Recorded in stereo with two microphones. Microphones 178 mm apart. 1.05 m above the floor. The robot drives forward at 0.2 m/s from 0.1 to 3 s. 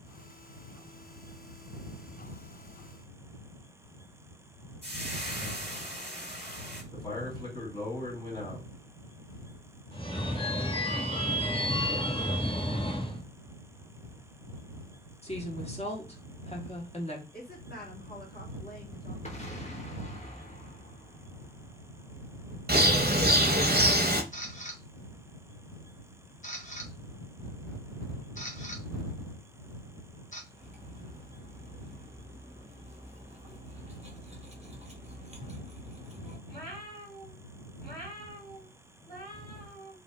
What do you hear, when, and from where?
4.8 s frying: 75° left (ahead or behind), 1.7 m
6.9 s a man speaking: 25° left (ahead or behind), 1.9 m
9.9 s a phone ringing: 30° left (ahead or behind), 0.6 m
15.2 s a woman speaking: 35° left (ahead or behind), 0.8 m
17.3 s a woman speaking: 60° left (ahead or behind), 1.3 m
19.2 s an explosion: 40° left (ahead or behind), 0.7 m
22.7 s a bird: 60° right (ahead or behind), 0.6 m
24.3 s a camera shutter: 45° left (ahead or behind), 0.7 m
30.5 s cutlery clinking: 40° right (ahead or behind), 0.7 m
36.5 s a cat meowing: 30° left (ahead or behind), 1.7 m